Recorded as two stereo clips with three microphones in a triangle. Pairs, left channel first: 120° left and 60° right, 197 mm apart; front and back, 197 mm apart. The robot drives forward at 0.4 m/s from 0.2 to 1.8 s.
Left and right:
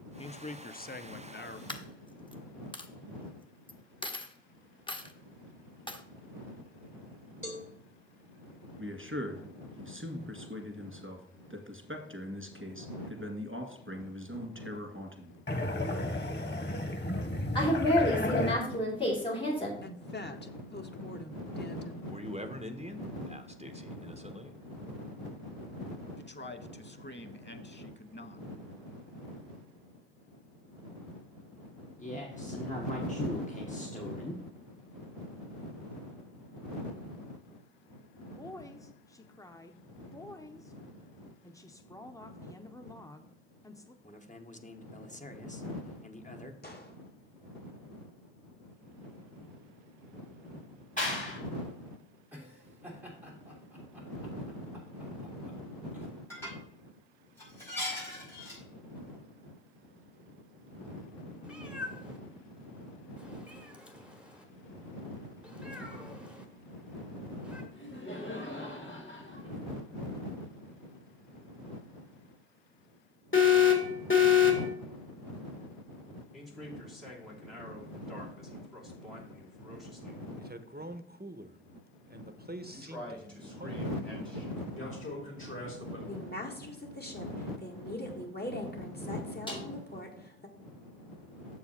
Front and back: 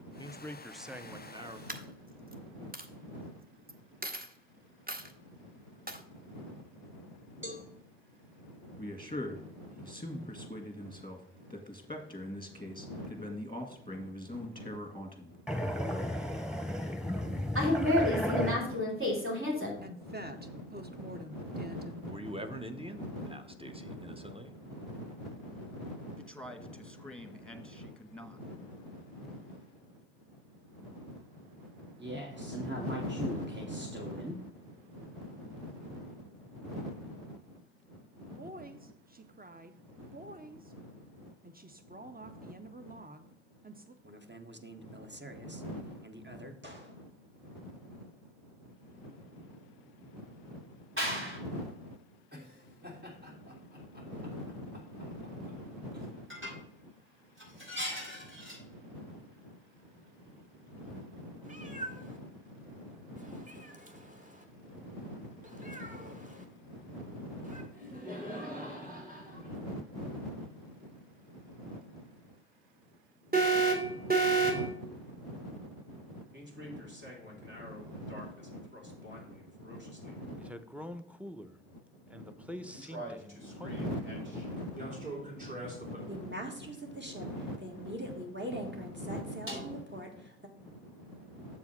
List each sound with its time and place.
0.2 s a man speaking: 65° left, 0.6 m; by 1.6 s 125° left, 0.6 m
1.7 s a dropped coin: 175° left, 0.7 m
7.4 s a cowbell: 170° left, 1.8 m
8.8 s a man speaking: 70° right, 1.6 m
15.5 s breathing: 95° left, 0.9 m
17.6 s a woman speaking: 175° right, 3 m
19.8 s a woman speaking: 145° left, 0.6 m
22.1 s a man speaking: 115° right, 0.9 m
26.2 s a man speaking: 85° left, 0.9 m
32.0 s a woman speaking: 165° left, 0.9 m
38.4 s a woman speaking: 175° right, 0.5 m
44.0 s a man speaking: 165° left, 0.9 m
46.6 s a gunshot: 155° left, 1.4 m
51.0 s a clap: 170° left, 3.5 m
52.3 s laughter: 140° right, 3 m
56.3 s dishes clattering: 160° right, 5 m
61.4 s a cat meowing: 145° right, 1.2 m
67.7 s laughter: 135° left, 2 m
73.3 s an alarm: 140° left, 2.0 m
76.3 s a man speaking: 150° right, 3 m
80.4 s a man speaking: 95° right, 0.7 m
82.7 s a man speaking: 155° right, 4.5 m
84.8 s a man speaking: 135° left, 2.5 m
86.1 s a woman speaking: 155° left, 1.7 m
89.5 s a snare drum: 175° right, 3.5 m